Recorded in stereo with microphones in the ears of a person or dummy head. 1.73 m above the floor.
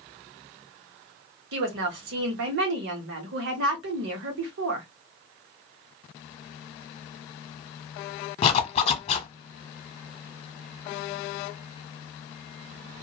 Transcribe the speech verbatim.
He was now seen by many young men who had not been near her before.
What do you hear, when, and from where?
1.5 s a woman speaking: 75° right (ahead or behind), 0.9 m
8.4 s a zipper: 35° left (ahead or behind), 0.8 m